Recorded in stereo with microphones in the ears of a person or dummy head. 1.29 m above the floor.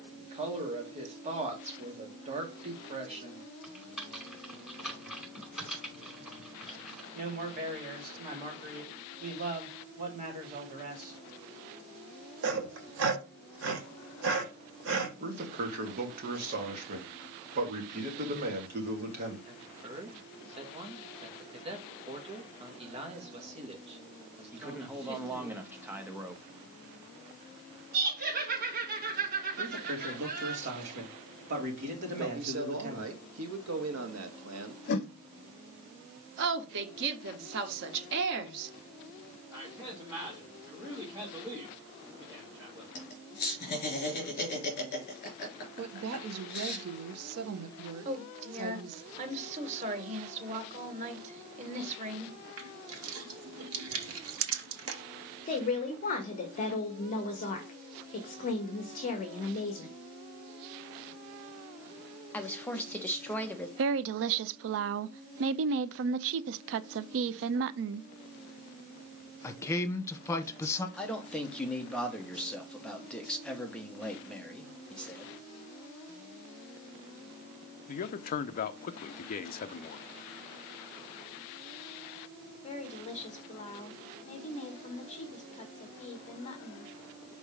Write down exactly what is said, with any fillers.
color of his thoughts was a dark depression. No more barriers to my Marguerite. We love. What matters all the rest? Bertha Kircher looked her astonishment, but repeated the demand to the lieutenant. Have you heard? Said one that the cadet porter on Elias Vasilich. He couldn't hold on long enough to tie the rope. Bertha Kircher looked her astonishment, but repeated the demand to the lieutenant. All right, he would go in on that plan. Oh, they give themselves such airs. I can't imagine. I really can't believe. But that is a regular settlement work. Oh, dear. Sounds... I'm so sorry he has to walk all night in this rain. They really wanted it, that old Noah's Ark, exclaimed Miss Terry in amazement. I was forced to destroy the very delicious pulao, maybe made from the cheapest cuts of beef and mutton. I came to fight beside... I don't think you need bother yourself about Dick's ever being late, Mary, he said. The other turned about quickly to gaze heavenward. Very delicious pulao, maybe made from the cheapest cuts of beef and mutton.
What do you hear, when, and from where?
0.2 s a woman speaking: 40° right (ahead or behind), 2 m
3.6 s typing on a keyboard: 5° right (ahead or behind), 4.5 m
7.1 s a man speaking: 45° right (ahead or behind), 3 m
12.4 s sawing: 75° right (ahead or behind), 2.5 m
15.2 s a man speaking: 55° right (ahead or behind), 1.9 m
19.5 s a man speaking: 35° right (ahead or behind), 1.8 m
24.5 s a man speaking: 10° right (ahead or behind), 1.3 m
27.9 s laughter: 60° right (ahead or behind), 2.5 m
29.6 s a man speaking: 55° right (ahead or behind), 2.5 m
32.2 s a man speaking: 80° right, 1.4 m
34.9 s a whoosh: 55° left (ahead or behind), 1.0 m
36.4 s a woman speaking: 60° right (ahead or behind), 1.4 m
39.5 s a man speaking: 10° right (ahead or behind), 2.5 m
43.0 s laughter: 45° left (ahead or behind), 3 m
45.8 s a woman speaking: 75° right (ahead or behind), 1.0 m
48.0 s a woman speaking: 35° right (ahead or behind), 1.5 m
52.6 s crushing: 75° right (ahead or behind), 2 m
55.5 s a woman speaking: 40° left (ahead or behind), 1.2 m
62.3 s a woman speaking: 5° left (ahead or behind), 0.9 m
63.8 s a woman speaking: 65° right (ahead or behind), 0.5 m
69.4 s a man speaking: 15° left (ahead or behind), 0.8 m
71.0 s a man speaking: 5° left (ahead or behind), 1.1 m
77.9 s a man speaking: 45° left (ahead or behind), 0.6 m
82.6 s a woman speaking: 30° left (ahead or behind), 1.5 m